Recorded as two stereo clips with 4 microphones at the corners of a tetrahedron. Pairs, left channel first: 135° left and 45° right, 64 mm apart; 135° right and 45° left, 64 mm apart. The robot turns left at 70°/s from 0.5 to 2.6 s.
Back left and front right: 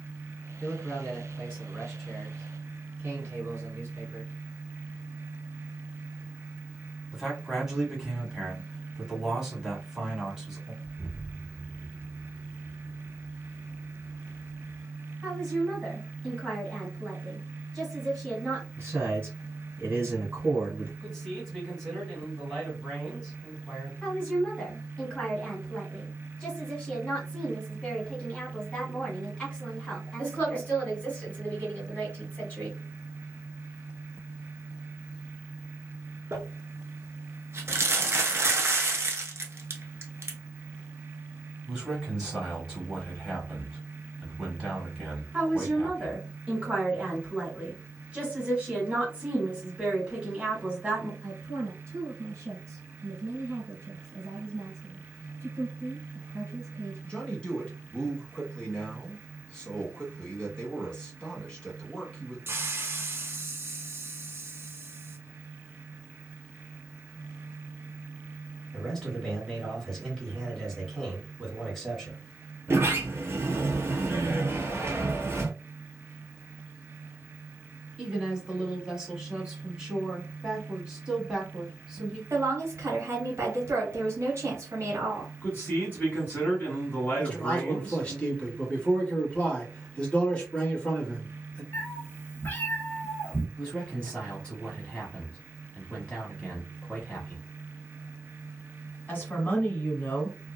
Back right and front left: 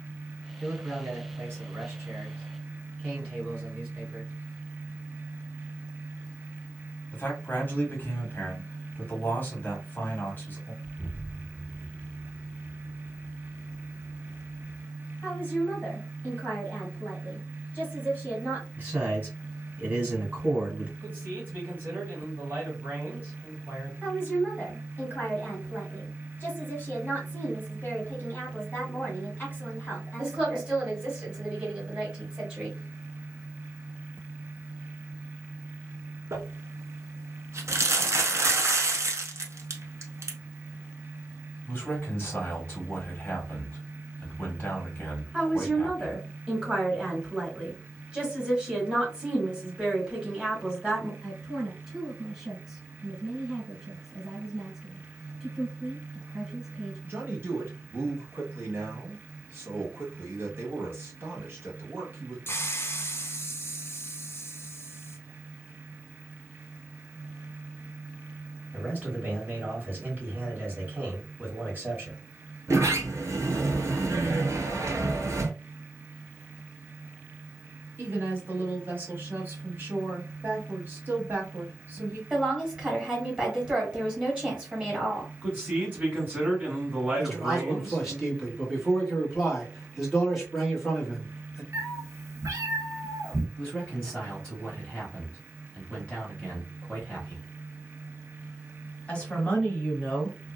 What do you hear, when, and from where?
0.6 s a man speaking: 130° left, 1.9 m; by 4.3 s 10° right, 1.9 m
7.1 s a man speaking: 125° right, 1.2 m
10.8 s an explosion: 35° right, 0.8 m
15.2 s a woman speaking: 155° right, 1.7 m
18.8 s a man speaking: 10° right, 1.6 m
21.0 s a man speaking: 55° left, 1.7 m
24.0 s a woman speaking: 165° right, 1.5 m
30.2 s a woman speaking: 105° left, 1.6 m
36.3 s crumpling: 5° left, 0.6 m
41.7 s a man speaking: 135° right, 1.5 m
45.3 s a woman speaking: 10° right, 1.5 m
51.2 s a woman speaking: 35° right, 1.7 m
57.0 s a man speaking: 70° left, 1.3 m
62.5 s a hiss: 90° right, 0.5 m
68.7 s a man speaking: 50° left, 1.8 m
72.7 s a sliding door: 5° left, 0.6 m
78.0 s a woman speaking: 25° left, 1.1 m
82.3 s a woman speaking: 25° right, 1.5 m
85.4 s a man speaking: 100° left, 1.3 m
87.2 s a man speaking: 125° left, 1.2 m
91.7 s a cat meowing: 80° left, 1.0 m
93.6 s a man speaking: 175° left, 1.0 m
99.1 s a woman speaking: 170° left, 1.2 m